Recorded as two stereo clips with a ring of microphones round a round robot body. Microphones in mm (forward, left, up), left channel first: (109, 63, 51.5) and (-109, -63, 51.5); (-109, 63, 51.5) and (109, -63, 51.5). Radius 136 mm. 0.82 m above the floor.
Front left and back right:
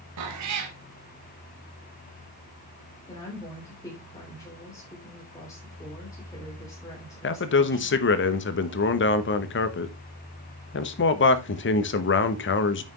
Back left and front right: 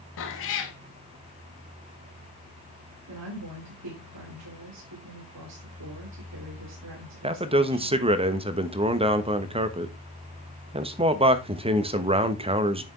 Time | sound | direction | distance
0.2 | a cat meowing | 170° right | 1.6 m
3.1 | a woman speaking | 50° right | 3 m
7.2 | a man speaking | 30° left | 1.1 m